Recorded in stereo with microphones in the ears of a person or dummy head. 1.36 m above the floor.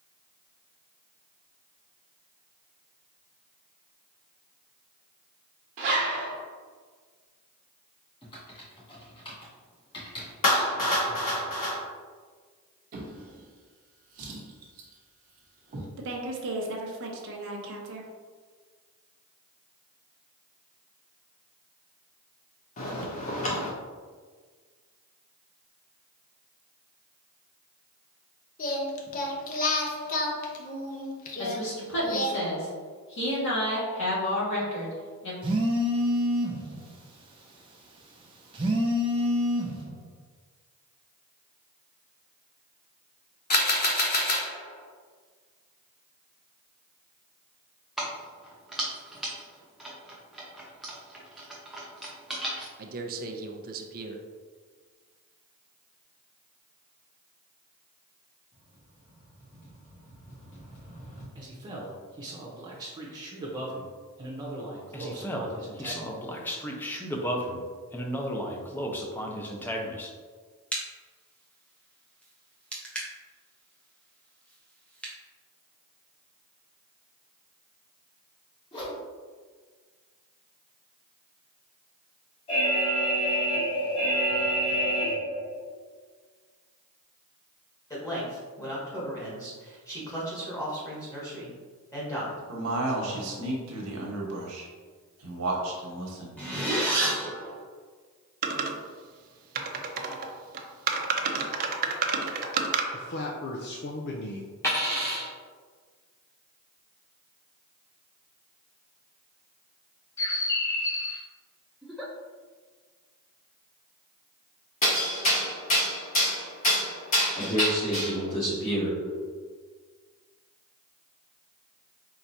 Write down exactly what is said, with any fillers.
The banker's gaze never flinched during that encounter. As Mister Putney says, he and I have our record, and I dare say he will disappear. As he fell, he saw a black streak shoot above him, and another line close. As he fell, he saw a black streak shoot above him, and another line close upon his antagonist. At length, when October ends, she clutches her offspring's nursery and died. For miles she sneaked through the underbrush and watched and listened. The flat earth swung beneath. I dare say he will disappear.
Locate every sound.
5.8 s a zipper: 40° right (ahead or behind), 1.2 m
8.2 s typing on a keyboard: 30° left (ahead or behind), 1.9 m
10.4 s a clap: 35° left (ahead or behind), 1.8 m
12.9 s a drawer: 35° right (ahead or behind), 1.0 m
16.0 s a woman speaking: 55° right (ahead or behind), 0.8 m
22.8 s a bell: 35° left (ahead or behind), 0.8 m
28.6 s singing: 50° left (ahead or behind), 0.9 m
31.4 s a woman speaking: 55° left (ahead or behind), 1.7 m
35.4 s a phone buzzing: 35° right (ahead or behind), 0.6 m
43.5 s a camera shutter: 40° left (ahead or behind), 0.9 m
48.0 s keys jangling: 10° right (ahead or behind), 0.9 m
52.8 s a man speaking: 50° right (ahead or behind), 0.5 m
58.5 s a rattle: 45° left (ahead or behind), 1.5 m
61.4 s a man speaking: 30° right (ahead or behind), 0.9 m
64.9 s a man speaking: 20° left (ahead or behind), 0.8 m
70.7 s a crack: 5° right (ahead or behind), 0.8 m
78.7 s a whoosh: 35° left (ahead or behind), 1.5 m
82.5 s an alarm: 25° left (ahead or behind), 1.8 m
87.9 s a man speaking: 10° left (ahead or behind), 1.5 m
92.5 s a man speaking: 80° right, 1.2 m
96.4 s a zipper: centre (ahead or behind), 1.3 m
98.4 s typing on a keyboard: 40° right (ahead or behind), 0.7 m
102.9 s a man speaking: 55° left (ahead or behind), 0.6 m
104.6 s a dropped coin: 10° left (ahead or behind), 1.5 m
110.2 s a bird: 25° left (ahead or behind), 0.8 m
111.8 s a giggle: 10° right (ahead or behind), 0.8 m
114.8 s hammering: 35° left (ahead or behind), 1.5 m
117.3 s a man speaking: 30° left (ahead or behind), 1.8 m